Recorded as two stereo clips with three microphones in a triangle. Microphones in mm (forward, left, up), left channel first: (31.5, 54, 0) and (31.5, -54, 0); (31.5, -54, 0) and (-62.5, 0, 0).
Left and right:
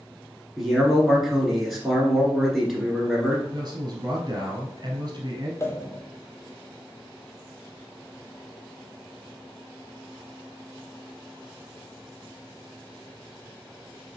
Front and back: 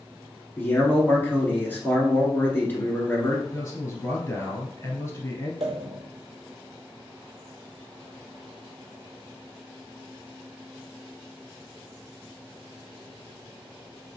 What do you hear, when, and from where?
0.6 s a man speaking: 5° right, 1.1 m
3.5 s a man speaking: 80° right, 1.6 m
5.6 s a pop: 150° left, 0.7 m